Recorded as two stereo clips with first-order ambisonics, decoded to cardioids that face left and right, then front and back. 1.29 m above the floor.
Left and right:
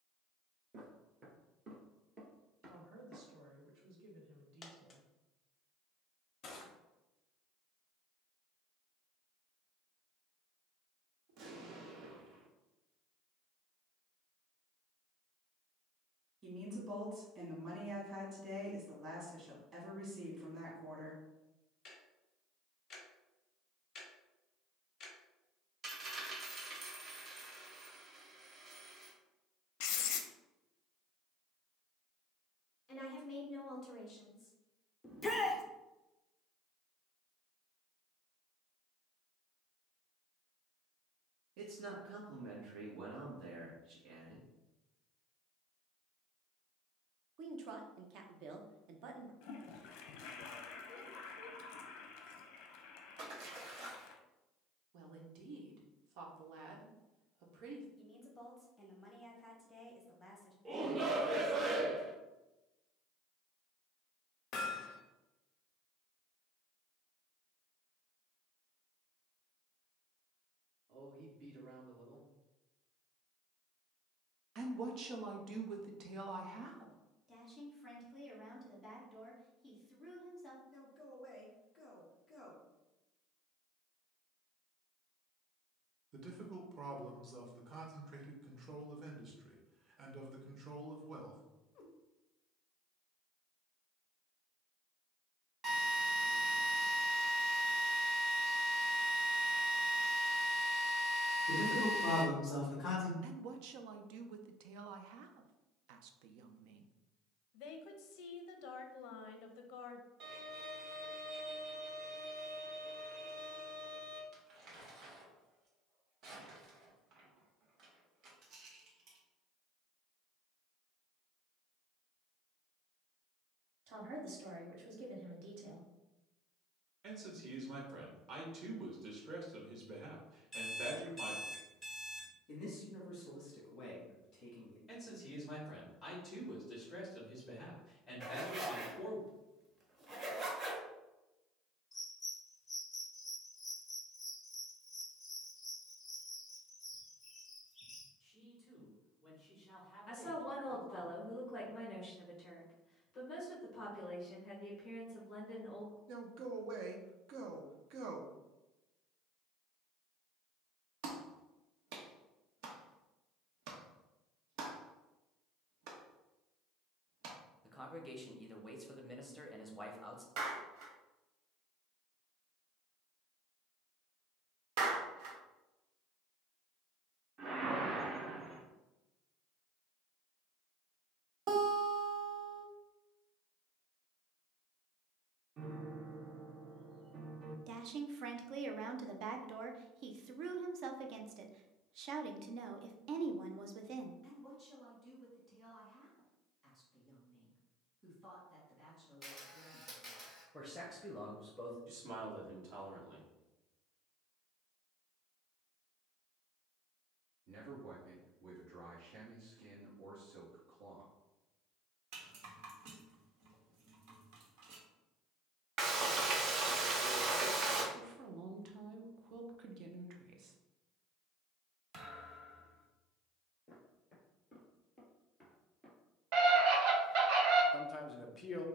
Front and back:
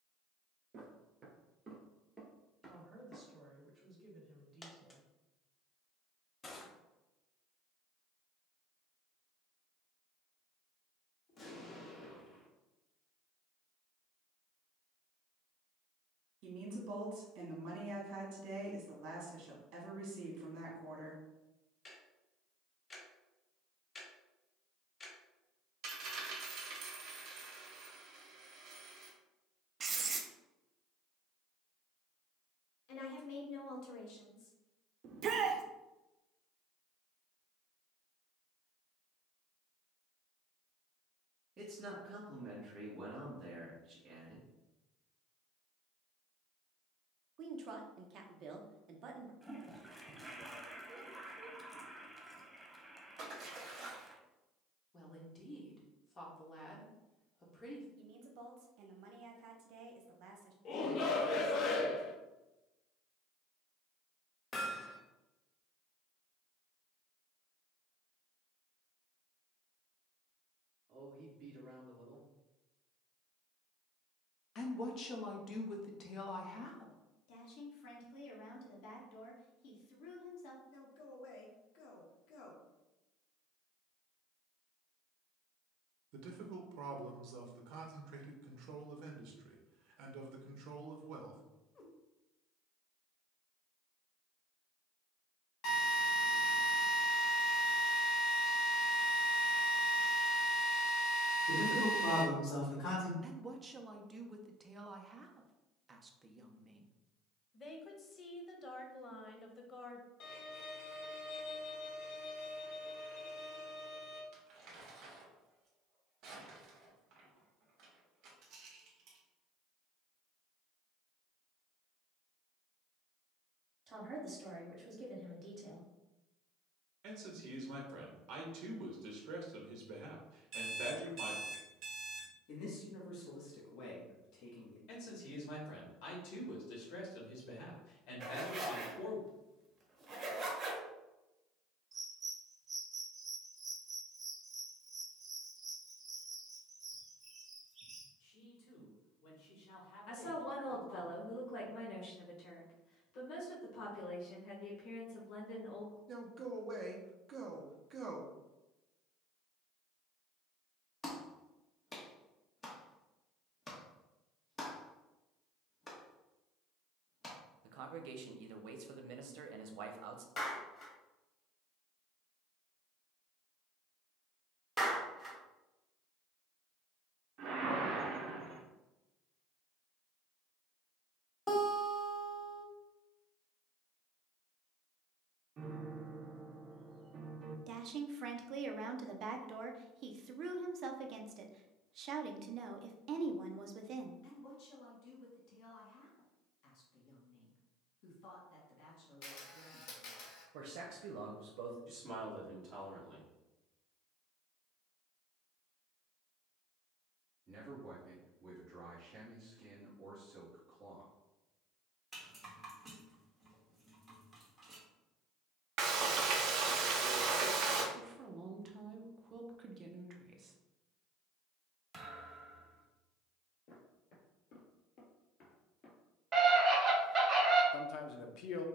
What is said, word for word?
Tom heard the story, which was given him in detail. He means a bolt, and the money I've had today is the last I shall ever receive from that quarter. And I have made no alterations. It's not complimentary when I'm there, she added. Queen Trot and Cap'n Bill and Button... Well, indeed, thought the lad. A pretty... He means a bolt, and the money I've had today is the last... I... Oh, no, Oh, he beat around a little. And what shall I do with the tail I have? Dashing frantically around to the back door, he threw himself... No, go away. Go, go. The difficult problems of the concentrated control of industry and of the control of wealth. The difficult problems of the concentrated... And what shall I do with the tail I have? Asked the young Ming. They could see the dark line of the guard. Tom heard the story, which was given him in detail. And since he is my friend, I too was distressed on his behalf, and badgered my... In this universalistic way of taking the... And since he is my friend, I too was distressed on his behalf, and badgered my poor... She too, when she shall have... I saw one old fellow who looked like my notion of a Turk, but most of the population had the appearance of London old... Now go away, go, go. The congregation either waits for the minister and his wife outside. Dashing frantically around to the back door, he threw himself against it, shouting to know if anyone was within. And what shall I do with the tail I have? Asked the young Ming, who thought that the bachelor was where sex belongs both... She smiled at him tolerantly. Never wipe it with a dry chamois skin or silk cloth. For a long time, Quilp could get no trace. Sometimes an appeal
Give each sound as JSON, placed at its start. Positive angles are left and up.
{"t": 0.7, "sound": "footsteps", "azimuth_deg": -140, "distance_m": 1.8}
{"t": 2.6, "sound": "a woman speaking", "azimuth_deg": -110, "distance_m": 1.7}
{"t": 4.6, "sound": "a dropped coin", "azimuth_deg": 60, "distance_m": 0.5}
{"t": 6.4, "sound": "crushing", "azimuth_deg": 60, "distance_m": 1.0}
{"t": 11.3, "sound": "an explosion", "azimuth_deg": -65, "distance_m": 1.1}
{"t": 16.4, "sound": "a woman speaking", "azimuth_deg": -155, "distance_m": 2.0}
{"t": 21.9, "sound": "ticking", "azimuth_deg": 60, "distance_m": 1.0}
{"t": 25.8, "sound": "a dropped coin", "azimuth_deg": -150, "distance_m": 1.5}
{"t": 29.8, "sound": "writing", "azimuth_deg": 110, "distance_m": 0.5}
{"t": 32.9, "sound": "a woman speaking", "azimuth_deg": 20, "distance_m": 1.6}
{"t": 35.0, "sound": "a shout", "azimuth_deg": 170, "distance_m": 0.5}
{"t": 41.6, "sound": "a man speaking", "azimuth_deg": -115, "distance_m": 1.1}
{"t": 47.4, "sound": "a woman speaking", "azimuth_deg": -125, "distance_m": 0.8}
{"t": 49.4, "sound": "a toilet flushing", "azimuth_deg": 95, "distance_m": 0.6}
{"t": 53.2, "sound": "a splash", "azimuth_deg": -120, "distance_m": 1.7}
{"t": 54.9, "sound": "a woman speaking", "azimuth_deg": -70, "distance_m": 1.1}
{"t": 58.0, "sound": "a woman speaking", "azimuth_deg": 170, "distance_m": 0.7}
{"t": 60.6, "sound": "a shout", "azimuth_deg": -30, "distance_m": 0.6}
{"t": 64.5, "sound": "hammering", "azimuth_deg": 60, "distance_m": 0.8}
{"t": 70.9, "sound": "a man speaking", "azimuth_deg": -125, "distance_m": 1.6}
{"t": 74.5, "sound": "a woman speaking", "azimuth_deg": -45, "distance_m": 0.8}
{"t": 77.3, "sound": "a woman speaking", "azimuth_deg": -5, "distance_m": 1.4}
{"t": 80.7, "sound": "a man speaking", "azimuth_deg": 10, "distance_m": 1.2}
{"t": 86.1, "sound": "a man speaking", "azimuth_deg": -150, "distance_m": 1.1}
{"t": 91.8, "sound": "a cat meowing", "azimuth_deg": 55, "distance_m": 0.8}
{"t": 95.6, "sound": "a drill", "azimuth_deg": -20, "distance_m": 1.1}
{"t": 101.5, "sound": "a man speaking", "azimuth_deg": 20, "distance_m": 2.0}
{"t": 103.2, "sound": "a woman speaking", "azimuth_deg": -105, "distance_m": 0.6}
{"t": 107.5, "sound": "a woman speaking", "azimuth_deg": 65, "distance_m": 0.7}
{"t": 110.2, "sound": "a violin", "azimuth_deg": -40, "distance_m": 1.1}
{"t": 114.3, "sound": "crumpling", "azimuth_deg": -135, "distance_m": 1.5}
{"t": 118.4, "sound": "a rattle", "azimuth_deg": -140, "distance_m": 1.2}
{"t": 123.9, "sound": "a woman speaking", "azimuth_deg": -110, "distance_m": 1.4}
{"t": 127.0, "sound": "a man speaking", "azimuth_deg": -145, "distance_m": 1.4}
{"t": 130.5, "sound": "an alarm clock", "azimuth_deg": -160, "distance_m": 1.0}
{"t": 132.5, "sound": "a man speaking", "azimuth_deg": 40, "distance_m": 1.8}
{"t": 134.9, "sound": "a man speaking", "azimuth_deg": 0, "distance_m": 1.9}
{"t": 138.2, "sound": "a zipper", "azimuth_deg": -140, "distance_m": 1.1}
{"t": 141.9, "sound": "a bird", "azimuth_deg": 145, "distance_m": 1.0}
{"t": 148.2, "sound": "a man speaking", "azimuth_deg": 5, "distance_m": 2.0}
{"t": 150.1, "sound": "a woman speaking", "azimuth_deg": 30, "distance_m": 1.4}
{"t": 156.1, "sound": "a man speaking", "azimuth_deg": -115, "distance_m": 0.8}
{"t": 161.0, "sound": "a clap", "azimuth_deg": -75, "distance_m": 0.9}
{"t": 167.6, "sound": "a man speaking", "azimuth_deg": 180, "distance_m": 0.7}
{"t": 170.4, "sound": "a clap", "azimuth_deg": -65, "distance_m": 1.3}
{"t": 174.8, "sound": "a clap", "azimuth_deg": -90, "distance_m": 1.2}
{"t": 177.4, "sound": "a whoosh", "azimuth_deg": -145, "distance_m": 0.9}
{"t": 181.5, "sound": "a guitar", "azimuth_deg": -75, "distance_m": 1.3}
{"t": 185.6, "sound": "a piano", "azimuth_deg": -130, "distance_m": 0.5}
{"t": 187.7, "sound": "a woman speaking", "azimuth_deg": -130, "distance_m": 0.6}
{"t": 194.2, "sound": "a woman speaking", "azimuth_deg": -15, "distance_m": 1.8}
{"t": 199.2, "sound": "a camera shutter", "azimuth_deg": -10, "distance_m": 1.6}
{"t": 200.5, "sound": "a man speaking", "azimuth_deg": 175, "distance_m": 0.7}
{"t": 201.9, "sound": "a man speaking", "azimuth_deg": -120, "distance_m": 1.6}
{"t": 207.5, "sound": "a man speaking", "azimuth_deg": -110, "distance_m": 1.2}
{"t": 212.1, "sound": "a rattle", "azimuth_deg": -100, "distance_m": 1.3}
{"t": 215.8, "sound": "frying", "azimuth_deg": -145, "distance_m": 0.9}
{"t": 217.9, "sound": "a woman speaking", "azimuth_deg": -120, "distance_m": 0.7}
{"t": 221.9, "sound": "a thud", "azimuth_deg": -105, "distance_m": 0.9}
{"t": 223.7, "sound": "footsteps", "azimuth_deg": 25, "distance_m": 2.0}
{"t": 226.3, "sound": "a scream", "azimuth_deg": -110, "distance_m": 1.7}
{"t": 227.7, "sound": "a man speaking", "azimuth_deg": 20, "distance_m": 0.7}